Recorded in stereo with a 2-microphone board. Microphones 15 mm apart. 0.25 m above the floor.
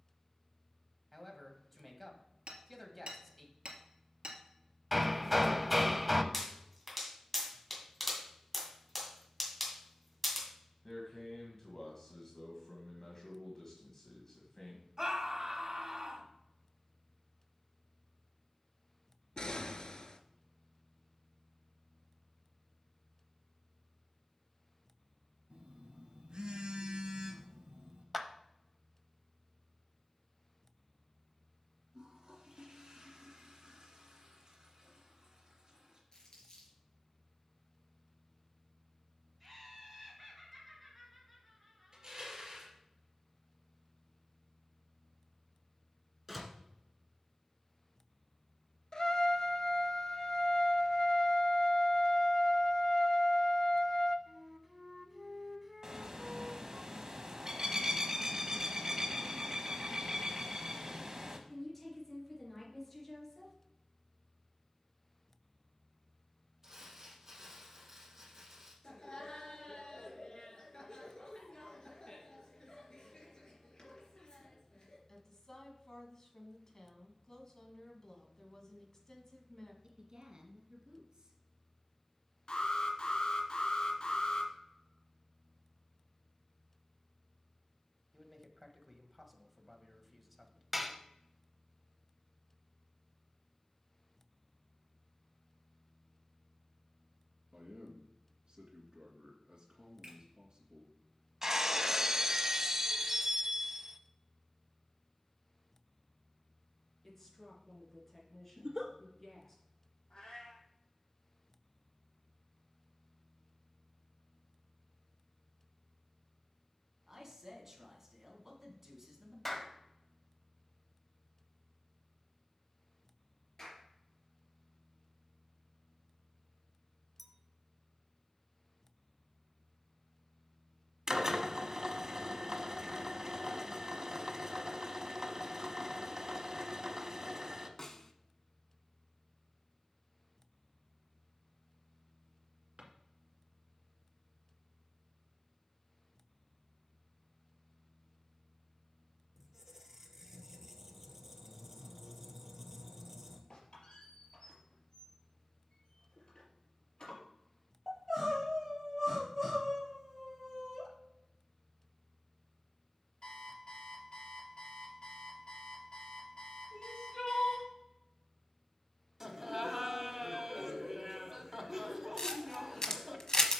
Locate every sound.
1.1 s a man speaking: 10° left (ahead or behind), 1.7 m
2.5 s hammering: 75° right (ahead or behind), 2.0 m
4.9 s hammering: 5° right (ahead or behind), 0.6 m
6.3 s a pop: 5° left (ahead or behind), 2 m
10.8 s a man speaking: 30° left (ahead or behind), 1.8 m
15.0 s a scream: 40° right (ahead or behind), 1.5 m
19.4 s an explosion: 55° left (ahead or behind), 0.8 m
25.5 s a phone buzzing: 70° right (ahead or behind), 2.5 m
28.1 s a clap: 10° right (ahead or behind), 0.8 m
31.9 s a toilet flushing: 50° right (ahead or behind), 3 m
36.1 s crumpling: 45° left (ahead or behind), 4 m
39.4 s laughter: 10° left (ahead or behind), 4.5 m
41.9 s crushing: 35° right (ahead or behind), 4 m
46.3 s a door slam: centre (ahead or behind), 1.7 m
48.9 s a trumpet: 50° left (ahead or behind), 0.6 m
54.3 s a flute: 15° right (ahead or behind), 0.9 m
55.8 s a bird: 40° right (ahead or behind), 1.2 m
61.5 s a woman speaking: 20° left (ahead or behind), 4 m
66.6 s crumpling: 20° right (ahead or behind), 4.5 m
68.8 s laughter: 50° left (ahead or behind), 3 m
75.1 s a woman speaking: 35° left (ahead or behind), 2 m
79.8 s a woman speaking: 55° right (ahead or behind), 3 m
82.5 s an alarm: 55° left (ahead or behind), 2.0 m
88.1 s a man speaking: centre (ahead or behind), 1.1 m
90.7 s dishes clattering: 5° right (ahead or behind), 0.7 m
97.5 s a man speaking: 50° right (ahead or behind), 3 m
100.0 s a finger snap: 35° right (ahead or behind), 4 m
101.4 s breaking glass: 35° right (ahead or behind), 0.5 m
107.0 s a woman speaking: 20° left (ahead or behind), 4 m
108.6 s a giggle: 75° right (ahead or behind), 1.5 m
110.1 s a cat meowing: 60° left (ahead or behind), 3.5 m
117.1 s a man speaking: 20° right (ahead or behind), 2.5 m
119.5 s a clap: 15° left (ahead or behind), 1.2 m
123.6 s a clap: 30° left (ahead or behind), 4.5 m
127.2 s a clink: 5° right (ahead or behind), 0.9 m
131.1 s a drill: 40° right (ahead or behind), 0.8 m
137.8 s a snare drum: 25° left (ahead or behind), 0.7 m
142.8 s a drawer: 60° right (ahead or behind), 2.0 m
149.4 s a squeak: 15° right (ahead or behind), 1.1 m
153.5 s a squeak: 60° left (ahead or behind), 4.5 m
157.9 s crying: 5° left (ahead or behind), 2.5 m
163.2 s an alarm clock: 60° left (ahead or behind), 3.5 m
166.7 s crying: 50° left (ahead or behind), 2.5 m
169.2 s laughter: 25° right (ahead or behind), 1.3 m
172.2 s a camera shutter: 45° left (ahead or behind), 1.1 m